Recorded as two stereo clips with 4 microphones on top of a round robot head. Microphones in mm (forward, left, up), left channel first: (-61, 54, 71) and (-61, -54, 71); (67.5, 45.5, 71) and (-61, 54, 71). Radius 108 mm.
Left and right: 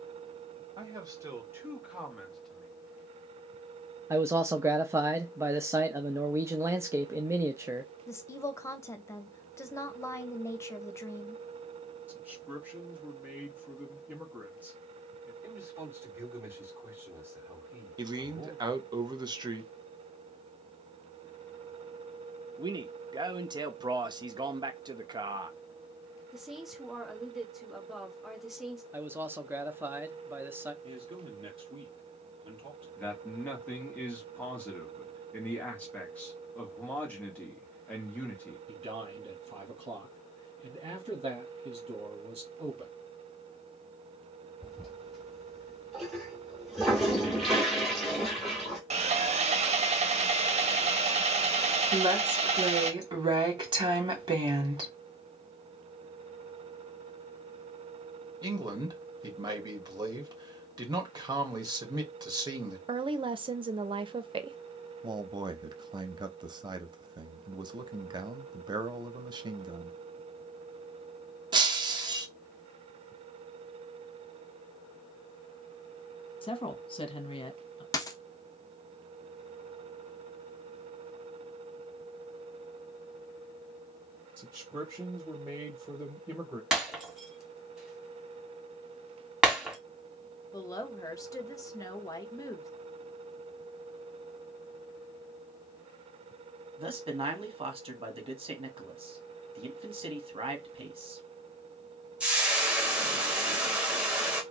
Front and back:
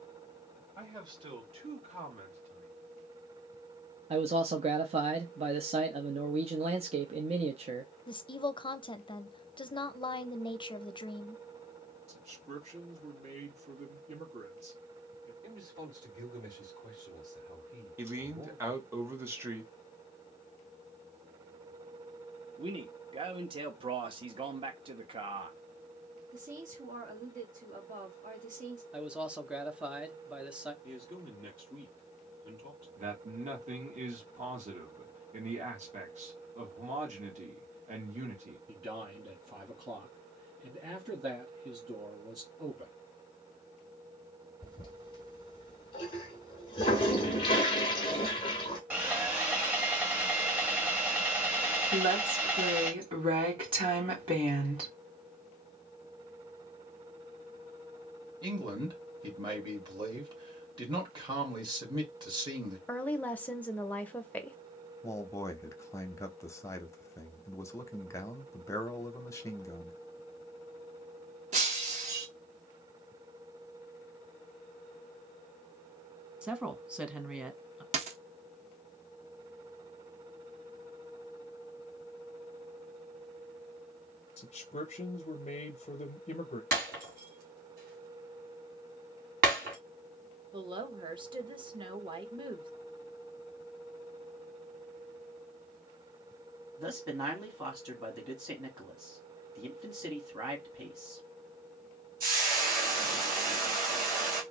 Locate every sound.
0.8 s a man speaking: 125° right, 1.6 m; by 2.7 s 170° left, 1.9 m
4.1 s a man speaking: 155° right, 0.6 m
8.1 s a woman speaking: 35° left, 0.6 m
12.1 s a man speaking: 165° right, 1.8 m
15.4 s a man speaking: 155° right, 2.5 m
18.0 s a man speaking: 120° right, 1.0 m
22.6 s a man speaking: 135° right, 0.8 m
26.3 s a woman speaking: straight behind, 1.9 m
28.9 s a man speaking: 120° right, 0.6 m
30.8 s a man speaking: 125° right, 2 m
33.0 s a man speaking: 165° left, 1.5 m
38.7 s a man speaking: 125° right, 1.5 m
44.6 s a toilet flushing: straight ahead, 0.6 m
48.9 s sawing: 105° right, 0.8 m
51.9 s a woman speaking: 135° right, 2.5 m
58.4 s a man speaking: 135° right, 1.6 m
62.9 s a woman speaking: 80° right, 0.6 m
65.0 s a man speaking: 65° right, 0.7 m
71.5 s breaking glass: 140° right, 0.7 m
76.4 s a woman speaking: 95° left, 1.0 m
77.9 s a dropped coin: 145° left, 0.6 m
84.4 s a man speaking: 25° right, 0.7 m
86.7 s breaking glass: 175° right, 1.8 m
90.5 s a woman speaking: 140° left, 1.1 m
96.8 s a man speaking: 120° right, 1.6 m
102.2 s frying: 170° right, 1.6 m